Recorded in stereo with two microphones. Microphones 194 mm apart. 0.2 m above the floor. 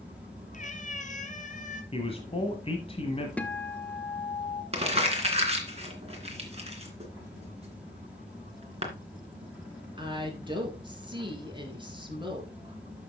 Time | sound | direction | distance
0.5 | a cat meowing | 40° left (ahead or behind) | 1.3 m
1.9 | a man speaking | 30° left (ahead or behind) | 1.5 m
3.4 | a guitar | 5° left (ahead or behind) | 0.8 m
4.7 | crumpling | 30° right (ahead or behind) | 2.5 m
10.0 | a woman speaking | 25° right (ahead or behind) | 4 m